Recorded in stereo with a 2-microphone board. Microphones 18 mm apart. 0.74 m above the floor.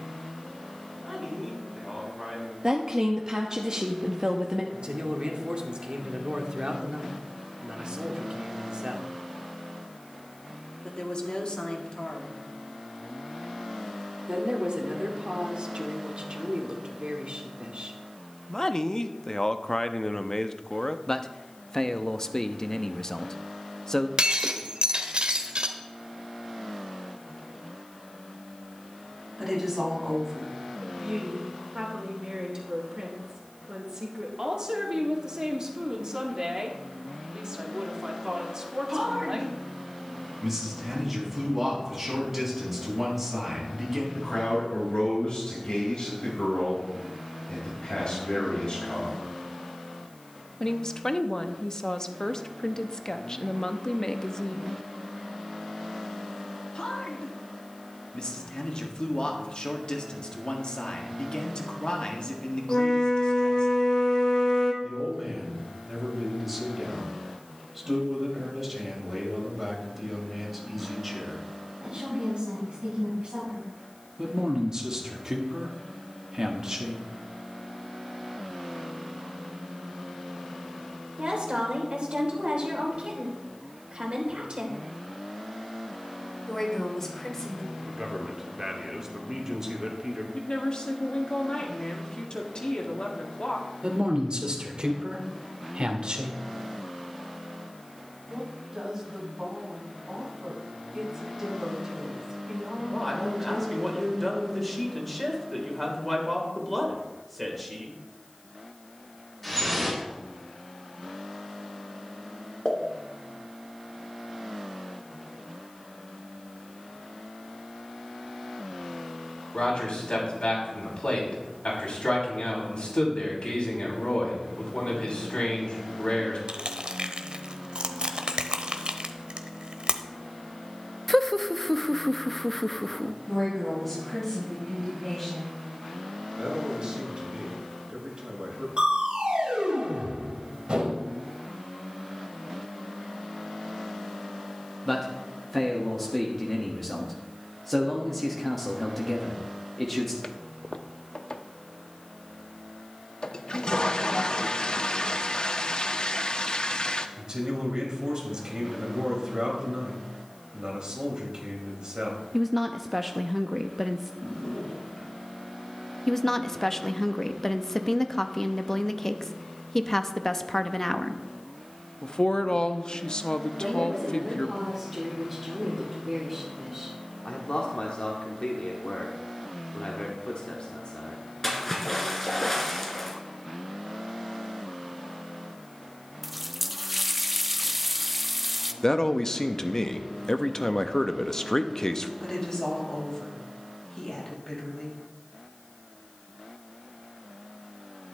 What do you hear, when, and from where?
1.0 s a man speaking: centre (ahead or behind), 6 m
2.6 s a woman speaking: 40° right (ahead or behind), 0.8 m
4.7 s a man speaking: 60° right (ahead or behind), 1.9 m
10.8 s a woman speaking: 60° left (ahead or behind), 1.8 m
14.3 s a woman speaking: 65° right (ahead or behind), 1.8 m
18.5 s a man speaking: 30° left (ahead or behind), 0.6 m
21.1 s a man speaking: 35° left (ahead or behind), 0.6 m
24.2 s breaking glass: 65° right (ahead or behind), 1.2 m
29.4 s a woman speaking: 10° right (ahead or behind), 5.5 m
30.8 s a woman speaking: 40° right (ahead or behind), 3 m
34.4 s a woman speaking: 40° right (ahead or behind), 2.0 m
38.9 s a man speaking: 10° right (ahead or behind), 5.5 m
44.1 s a man speaking: 65° left (ahead or behind), 4.5 m
50.6 s a woman speaking: 35° left (ahead or behind), 0.8 m
56.8 s a man speaking: 55° left (ahead or behind), 1.8 m
62.7 s a flute: 45° left (ahead or behind), 1.4 m
64.8 s a man speaking: 5° right (ahead or behind), 4 m
71.8 s a woman speaking: 50° right (ahead or behind), 4.5 m
74.2 s a man speaking: 35° right (ahead or behind), 1.2 m
81.2 s a woman speaking: 75° right (ahead or behind), 3 m
86.5 s a woman speaking: 25° left (ahead or behind), 2 m
87.8 s a man speaking: 30° right (ahead or behind), 2 m
90.3 s a woman speaking: 55° left (ahead or behind), 1.9 m
93.8 s a man speaking: 65° right (ahead or behind), 2 m
98.3 s a woman speaking: 20° right (ahead or behind), 5 m
102.9 s a man speaking: 10° left (ahead or behind), 3.5 m
109.4 s dripping: 5° left (ahead or behind), 4 m
112.7 s a pop: 65° left (ahead or behind), 2.5 m
119.5 s a man speaking: 75° left (ahead or behind), 6 m
126.5 s crushing: 65° right (ahead or behind), 0.9 m
131.1 s laughter: 15° left (ahead or behind), 0.6 m
133.3 s a woman speaking: 15° left (ahead or behind), 4.5 m
136.4 s a man speaking: 45° right (ahead or behind), 5.5 m
138.8 s crushing: 65° right (ahead or behind), 1.9 m
144.8 s a man speaking: 5° left (ahead or behind), 1.5 m
150.2 s a toilet flushing: 50° left (ahead or behind), 0.7 m
157.2 s a man speaking: 40° right (ahead or behind), 4 m
162.3 s a woman speaking: 5° right (ahead or behind), 0.6 m
164.2 s a drawer: 45° left (ahead or behind), 6.5 m
166.1 s a woman speaking: 20° left (ahead or behind), 0.7 m
172.0 s a woman speaking: 50° left (ahead or behind), 0.7 m
173.6 s a woman speaking: 10° right (ahead or behind), 2.5 m
177.2 s a man speaking: 70° left (ahead or behind), 1.6 m
181.4 s a splash: 20° left (ahead or behind), 3 m
186.2 s a running tap: 5° right (ahead or behind), 0.6 m
188.8 s a man speaking: 30° left (ahead or behind), 0.7 m
192.2 s a woman speaking: 35° left (ahead or behind), 4.5 m